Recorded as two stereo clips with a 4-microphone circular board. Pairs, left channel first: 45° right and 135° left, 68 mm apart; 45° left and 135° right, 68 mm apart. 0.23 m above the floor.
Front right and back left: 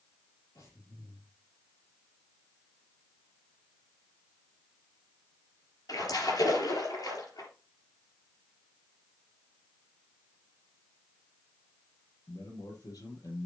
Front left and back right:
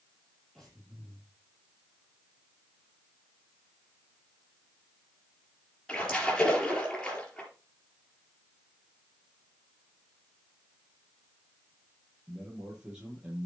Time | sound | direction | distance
0.6 | breathing | 40° right | 7.5 m
5.9 | a splash | 35° right | 3.5 m
12.3 | a man speaking | 60° right | 5 m